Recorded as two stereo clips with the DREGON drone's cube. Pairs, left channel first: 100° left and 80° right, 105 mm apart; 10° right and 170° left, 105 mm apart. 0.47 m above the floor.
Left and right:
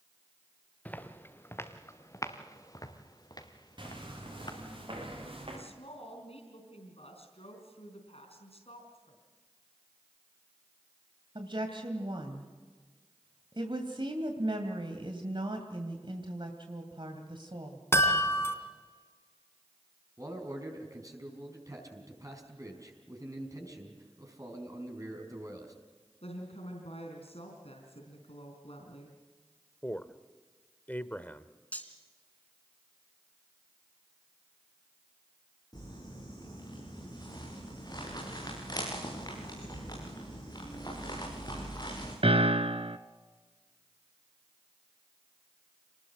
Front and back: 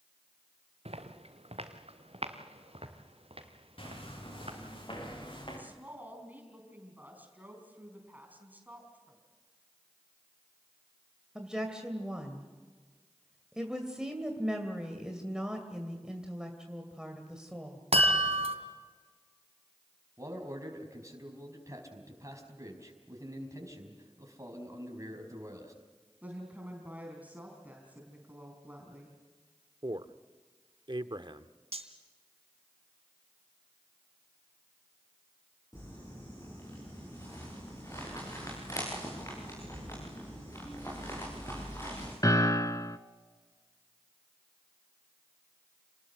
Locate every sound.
0.8 s footsteps: 175° left, 2.0 m; by 4.6 s 140° left, 3.5 m
3.8 s footsteps: 40° right, 10 m; by 5.6 s 45° right, 9.5 m
5.6 s a woman speaking: 95° left, 4.5 m
11.3 s a woman speaking: 105° right, 2.5 m
17.9 s a chime: 165° left, 3 m
20.2 s a man speaking: 135° right, 4.5 m
26.2 s a woman speaking: 95° left, 3.5 m
29.8 s a man speaking: 170° left, 1.0 m
31.7 s cutlery clinking: 175° left, 2.5 m
35.7 s crumpling: 50° left, 9.5 m
42.2 s a piano: 65° right, 1.0 m